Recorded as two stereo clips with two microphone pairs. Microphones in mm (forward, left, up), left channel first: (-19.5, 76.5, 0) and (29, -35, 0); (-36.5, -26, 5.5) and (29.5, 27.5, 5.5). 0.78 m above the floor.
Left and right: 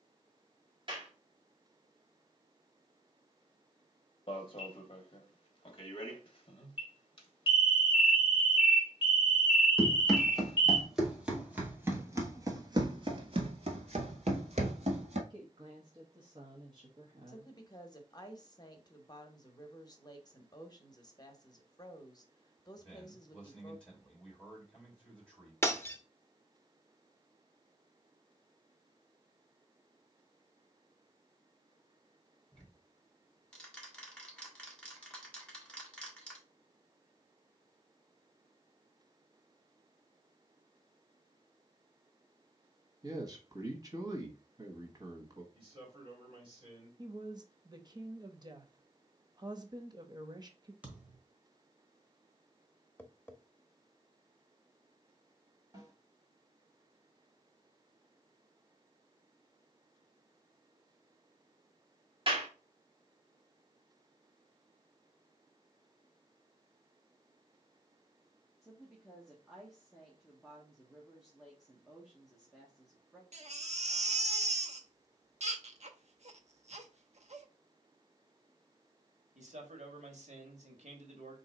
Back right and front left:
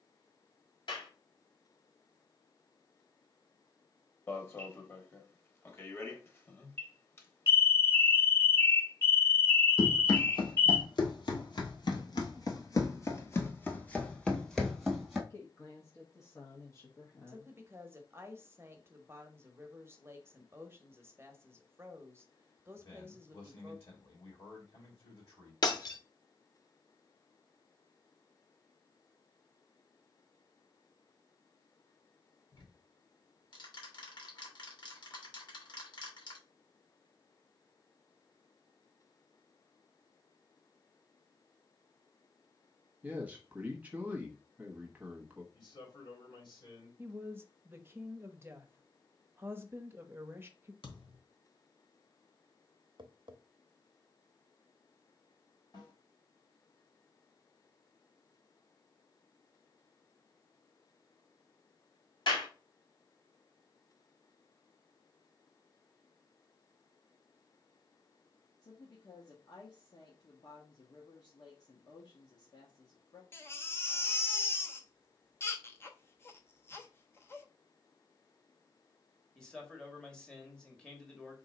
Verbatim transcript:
Oh, it's over back there. Okay, you ready? Mm-hmm. Kate glanced at the sun and shook her head. Simply because if ice sank to the bottoms of rivers, lakes, and oceans as fast as it froze, those then, places would listening be frozen. Intently, we heard coming through the tree. Yes, pretty chilly, I returned. He suffered over my sin. He was the king of death, husband of Eresh. Simply because if ice sank to the bottoms of rivers, lakes, and oceans as fast as it froze. He suffered over my sins and came to the door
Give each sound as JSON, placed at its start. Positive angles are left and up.
{"t": 0.9, "sound": "a clap", "azimuth_deg": -115, "distance_m": 1.8}
{"t": 4.3, "sound": "an alarm", "azimuth_deg": 160, "distance_m": 0.9}
{"t": 9.8, "sound": "running footsteps", "azimuth_deg": -165, "distance_m": 2.0}
{"t": 15.3, "sound": "a woman speaking", "azimuth_deg": -100, "distance_m": 0.9}
{"t": 17.3, "sound": "a woman speaking", "azimuth_deg": 80, "distance_m": 0.9}
{"t": 22.8, "sound": "a man speaking", "azimuth_deg": -165, "distance_m": 2.5}
{"t": 25.6, "sound": "breaking glass", "azimuth_deg": 180, "distance_m": 0.8}
{"t": 32.5, "sound": "ticking", "azimuth_deg": -165, "distance_m": 1.8}
{"t": 43.0, "sound": "a man speaking", "azimuth_deg": -25, "distance_m": 1.2}
{"t": 45.5, "sound": "a man speaking", "azimuth_deg": -125, "distance_m": 2.5}
{"t": 47.0, "sound": "a woman speaking", "azimuth_deg": -20, "distance_m": 0.8}
{"t": 50.8, "sound": "a thud", "azimuth_deg": -145, "distance_m": 1.2}
{"t": 53.0, "sound": "tapping", "azimuth_deg": 40, "distance_m": 0.7}
{"t": 55.7, "sound": "a snare drum", "azimuth_deg": -125, "distance_m": 2.5}
{"t": 62.3, "sound": "a clap", "azimuth_deg": -115, "distance_m": 2.0}
{"t": 68.6, "sound": "a woman speaking", "azimuth_deg": -155, "distance_m": 1.2}
{"t": 73.3, "sound": "a baby crying", "azimuth_deg": -85, "distance_m": 0.7}
{"t": 79.3, "sound": "a man speaking", "azimuth_deg": -60, "distance_m": 1.5}